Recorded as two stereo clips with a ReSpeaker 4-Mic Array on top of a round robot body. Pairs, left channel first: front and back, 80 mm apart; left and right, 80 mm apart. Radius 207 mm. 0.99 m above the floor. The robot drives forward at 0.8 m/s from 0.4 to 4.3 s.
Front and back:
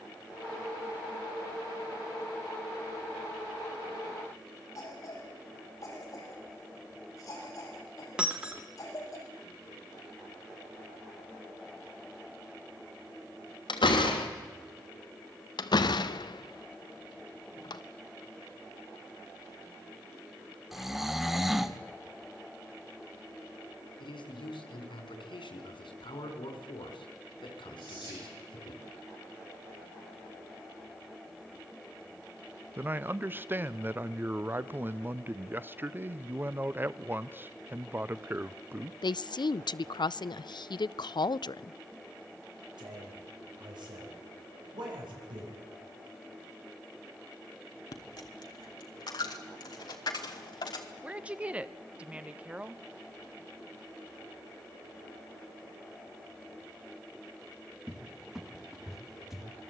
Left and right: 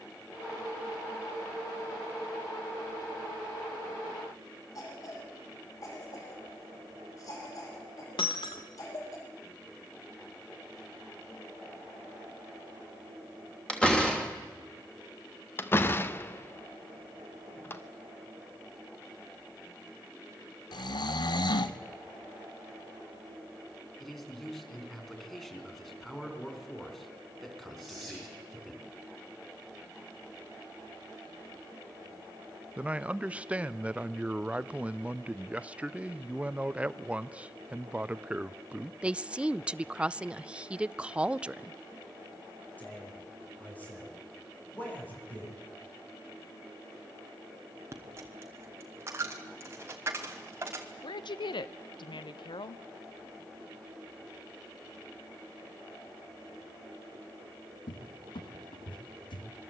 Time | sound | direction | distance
4.8 | a cough | 45° left | 5.5 m
8.2 | breaking glass | 100° left | 0.7 m
13.7 | a door slam | 15° left | 3 m
15.6 | a door slam | 30° left | 0.7 m
20.7 | snoring | 95° left | 1.0 m
24.0 | a man speaking | 5° left | 4 m
27.8 | whispering | 160° left | 9.5 m
32.8 | a man speaking | 145° right | 0.9 m
39.0 | a woman speaking | 15° right | 0.5 m
42.8 | a man speaking | 160° left | 6 m
47.9 | a dropped coin | 35° right | 0.9 m
51.0 | a woman speaking | 105° left | 0.5 m
57.9 | a cupboard door | 95° left | 1.6 m